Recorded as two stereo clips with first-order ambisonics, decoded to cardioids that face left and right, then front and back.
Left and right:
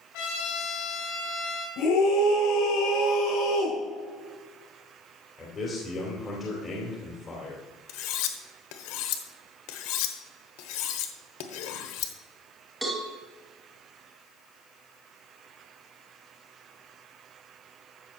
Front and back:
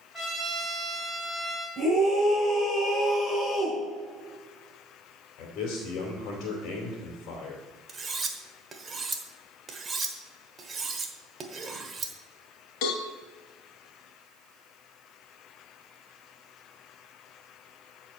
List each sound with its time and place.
0.1 s a trumpet: 85° left, 5 m
1.8 s a scream: 70° left, 5.5 m
5.4 s a man speaking: 25° left, 2.5 m
7.9 s cutlery clinking: 105° left, 1.1 m
12.8 s a cowbell: 5° right, 2.0 m